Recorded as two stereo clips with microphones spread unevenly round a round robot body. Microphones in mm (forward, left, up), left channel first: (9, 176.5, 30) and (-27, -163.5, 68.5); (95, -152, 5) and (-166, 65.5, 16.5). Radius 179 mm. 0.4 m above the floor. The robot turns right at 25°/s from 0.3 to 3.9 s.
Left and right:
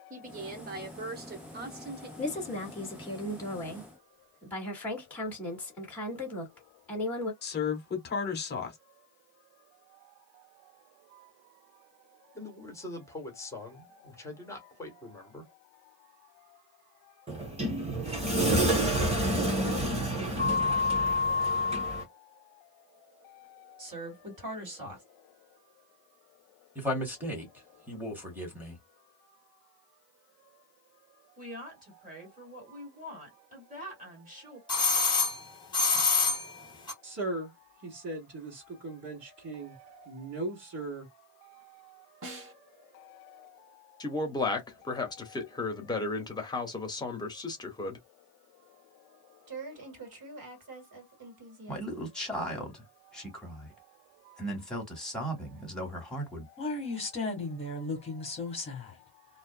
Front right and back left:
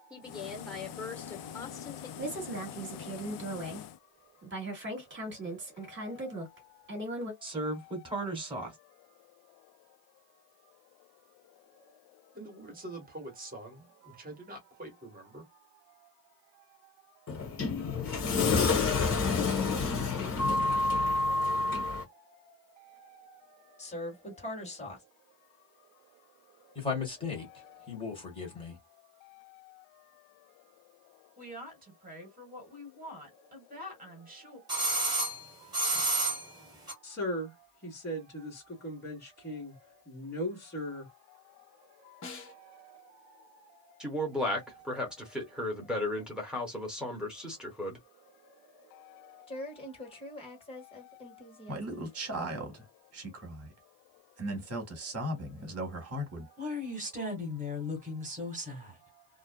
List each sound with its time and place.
0.1 s a woman speaking: 135° right, 0.8 m; by 2.1 s 90° right, 0.8 m
2.2 s a woman speaking: 110° left, 1.4 m; by 7.3 s 155° left, 1.4 m
7.4 s a woman speaking: 70° left, 1.0 m
12.3 s a man speaking: 135° left, 1.0 m
17.3 s a sliding door: 25° right, 1.0 m
23.8 s a woman speaking: 105° right, 1.8 m
26.8 s a man speaking: 5° right, 1.1 m
31.4 s a woman speaking: 160° right, 1.7 m
34.7 s a doorbell: 80° left, 1.2 m
37.0 s a woman speaking: 80° right, 1.5 m
42.2 s a snare drum: 60° right, 0.9 m
44.0 s a man speaking: 50° left, 0.8 m
49.5 s a woman speaking: 110° right, 1.5 m
51.7 s a man speaking: 165° left, 1.2 m
56.6 s a woman speaking: 100° left, 1.4 m